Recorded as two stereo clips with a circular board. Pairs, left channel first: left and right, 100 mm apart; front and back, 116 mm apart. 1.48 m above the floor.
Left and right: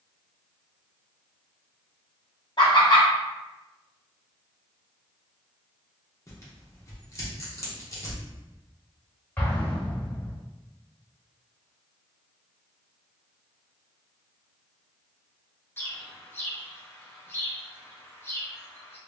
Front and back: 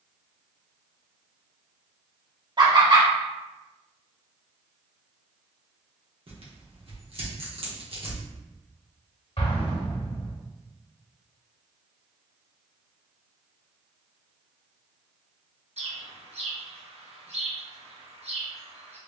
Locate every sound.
2.6 s laughter: 130° left, 1.4 m
6.3 s tearing paper: 145° left, 1.1 m
9.4 s an explosion: 20° left, 1.3 m
15.8 s a bird: 155° left, 1.0 m